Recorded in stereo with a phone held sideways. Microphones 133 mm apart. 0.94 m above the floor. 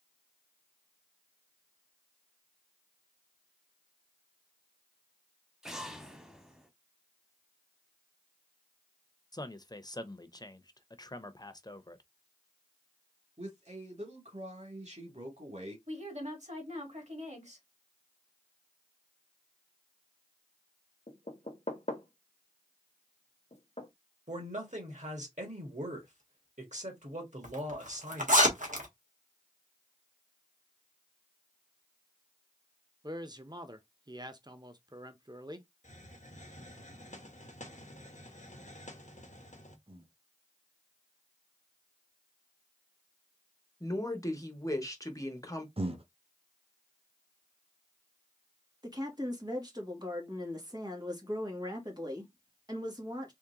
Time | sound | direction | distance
5.6 | an explosion | 5° right (ahead or behind) | 0.7 m
9.3 | a man speaking | 30° left (ahead or behind) | 0.5 m
13.4 | a man speaking | 60° right (ahead or behind) | 2.5 m
15.9 | a woman speaking | 60° right (ahead or behind) | 2 m
21.1 | knocking | 55° left (ahead or behind) | 1.0 m
24.3 | a man speaking | 70° right (ahead or behind) | 1.5 m
27.4 | a zipper | 80° right | 1.6 m
33.0 | a man speaking | 35° right (ahead or behind) | 0.6 m
35.8 | a hiss | 70° left (ahead or behind) | 0.9 m
39.9 | breathing | 45° right (ahead or behind) | 1.2 m
43.8 | a woman speaking | 25° left (ahead or behind) | 1.2 m
45.8 | breathing | 50° right (ahead or behind) | 0.6 m
48.8 | a woman speaking | 30° right (ahead or behind) | 2.0 m